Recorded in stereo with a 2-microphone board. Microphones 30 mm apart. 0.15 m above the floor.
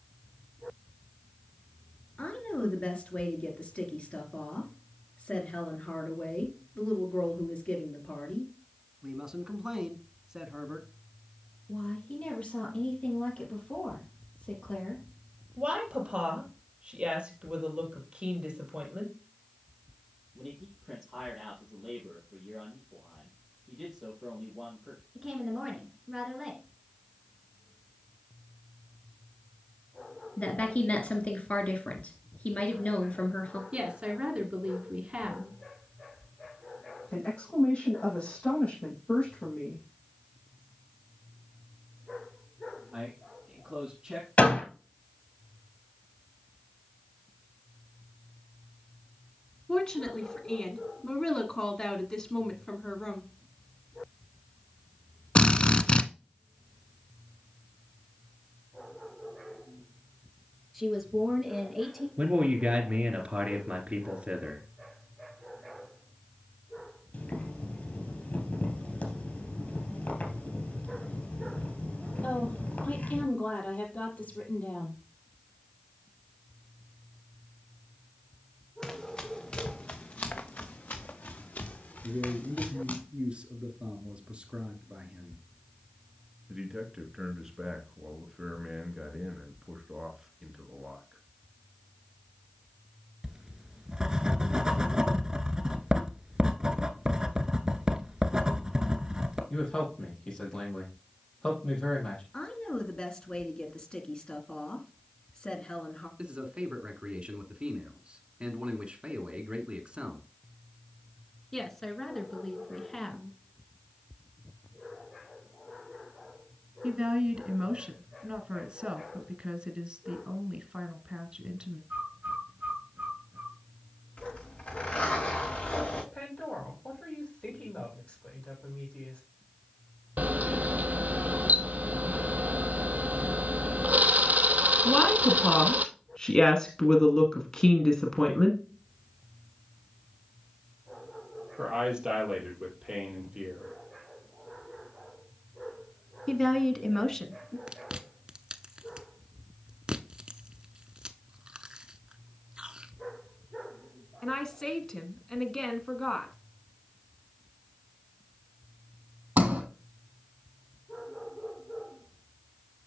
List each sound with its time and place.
2.2 s a woman speaking: 50° left (ahead or behind), 2.5 m
9.0 s a man speaking: 20° right (ahead or behind), 1.1 m
11.7 s a woman speaking: 50° left (ahead or behind), 4 m
15.6 s a woman speaking: 35° right (ahead or behind), 3.5 m
20.4 s a man speaking: centre (ahead or behind), 5 m
25.1 s a woman speaking: 5° right (ahead or behind), 2.5 m
30.4 s a woman speaking: 55° left (ahead or behind), 1.8 m
33.7 s a woman speaking: 35° right (ahead or behind), 1.8 m
37.1 s a woman speaking: 50° left (ahead or behind), 6 m
42.9 s a man speaking: 25° right (ahead or behind), 5 m
44.4 s a door slam: 60° left (ahead or behind), 2 m
49.7 s a woman speaking: 30° left (ahead or behind), 1.3 m
55.4 s a drill: 40° left (ahead or behind), 0.5 m
60.7 s a woman speaking: centre (ahead or behind), 3.5 m
62.2 s a man speaking: 40° right (ahead or behind), 2.5 m
67.1 s boiling: 60° left (ahead or behind), 3 m
72.2 s a woman speaking: 70° left (ahead or behind), 3.5 m
78.8 s running footsteps: 25° left (ahead or behind), 1.7 m; by 83.0 s 60° left (ahead or behind), 2 m
82.0 s a man speaking: 40° right (ahead or behind), 2 m
86.5 s a man speaking: 15° right (ahead or behind), 2.0 m
93.2 s writing: 25° right (ahead or behind), 0.9 m
99.5 s a man speaking: 35° left (ahead or behind), 5 m
102.3 s a woman speaking: 35° left (ahead or behind), 2 m
106.2 s a man speaking: 40° right (ahead or behind), 1.3 m
111.5 s a woman speaking: 15° left (ahead or behind), 1.5 m
116.8 s a woman speaking: 35° right (ahead or behind), 1.4 m
121.9 s a bird: 65° right (ahead or behind), 1.4 m
124.2 s a zipper: 50° left (ahead or behind), 6 m
126.1 s a woman speaking: 50° left (ahead or behind), 7 m
130.2 s a camera shutter: 70° right (ahead or behind), 0.7 m
134.8 s a woman speaking: 25° left (ahead or behind), 1.1 m
141.6 s a man speaking: 25° right (ahead or behind), 4 m
146.3 s a woman speaking: 20° left (ahead or behind), 1.1 m
147.7 s chewing: 35° right (ahead or behind), 0.5 m
154.2 s a woman speaking: 20° left (ahead or behind), 1.2 m
159.4 s a sliding door: 70° right (ahead or behind), 1.3 m